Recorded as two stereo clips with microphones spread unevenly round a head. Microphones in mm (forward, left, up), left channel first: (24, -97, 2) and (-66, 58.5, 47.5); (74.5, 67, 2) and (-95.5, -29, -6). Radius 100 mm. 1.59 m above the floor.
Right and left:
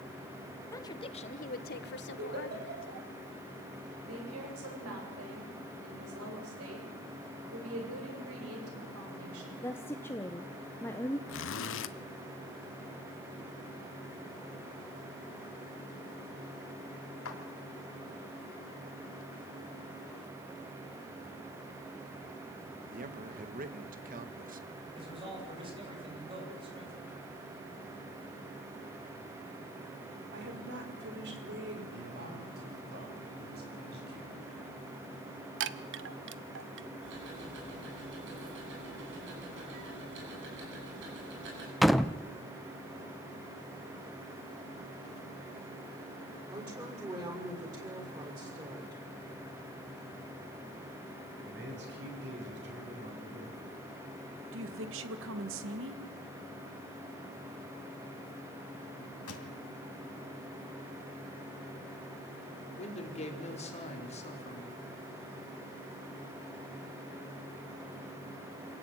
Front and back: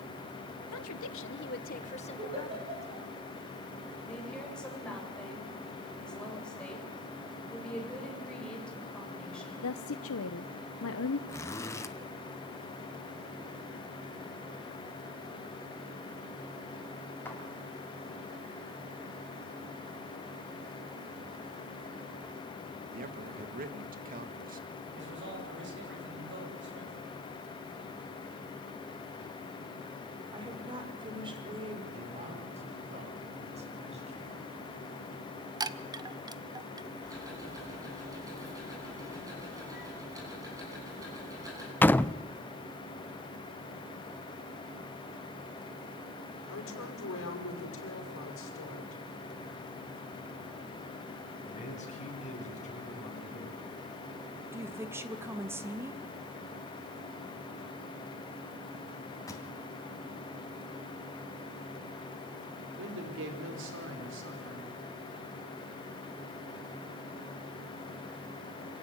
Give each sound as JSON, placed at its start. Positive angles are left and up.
{"t": 0.7, "sound": "a woman speaking", "azimuth_deg": 15, "distance_m": 1.6}
{"t": 2.2, "sound": "a giggle", "azimuth_deg": 150, "distance_m": 9.5}
{"t": 4.0, "sound": "a woman speaking", "azimuth_deg": 115, "distance_m": 8.5}
{"t": 9.6, "sound": "a woman speaking", "azimuth_deg": 25, "distance_m": 0.8}
{"t": 11.3, "sound": "a zipper", "azimuth_deg": -50, "distance_m": 1.0}
{"t": 17.2, "sound": "a clap", "azimuth_deg": -50, "distance_m": 3.5}
{"t": 22.9, "sound": "a man speaking", "azimuth_deg": 160, "distance_m": 1.9}
{"t": 24.9, "sound": "a man speaking", "azimuth_deg": 180, "distance_m": 9.5}
{"t": 30.3, "sound": "a woman speaking", "azimuth_deg": 145, "distance_m": 5.0}
{"t": 31.9, "sound": "a man speaking", "azimuth_deg": 150, "distance_m": 9.5}
{"t": 35.6, "sound": "a chime", "azimuth_deg": 140, "distance_m": 1.0}
{"t": 37.0, "sound": "ticking", "azimuth_deg": 135, "distance_m": 9.5}
{"t": 41.8, "sound": "a door slam", "azimuth_deg": 85, "distance_m": 0.6}
{"t": 46.5, "sound": "a woman speaking", "azimuth_deg": 50, "distance_m": 6.5}
{"t": 51.4, "sound": "a man speaking", "azimuth_deg": 85, "distance_m": 9.0}
{"t": 54.5, "sound": "a woman speaking", "azimuth_deg": 130, "distance_m": 2.0}
{"t": 59.3, "sound": "a pop", "azimuth_deg": -45, "distance_m": 3.0}
{"t": 62.8, "sound": "a man speaking", "azimuth_deg": -115, "distance_m": 4.5}